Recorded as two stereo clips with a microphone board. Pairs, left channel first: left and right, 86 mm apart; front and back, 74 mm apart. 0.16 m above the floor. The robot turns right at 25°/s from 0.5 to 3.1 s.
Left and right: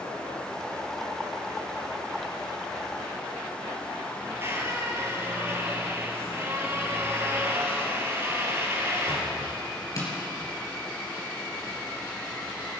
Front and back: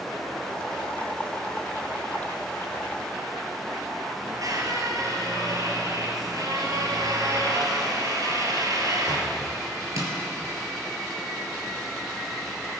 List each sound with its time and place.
4.2 s a squeak: 150° right, 2.5 m
10.0 s tapping: 140° left, 3.5 m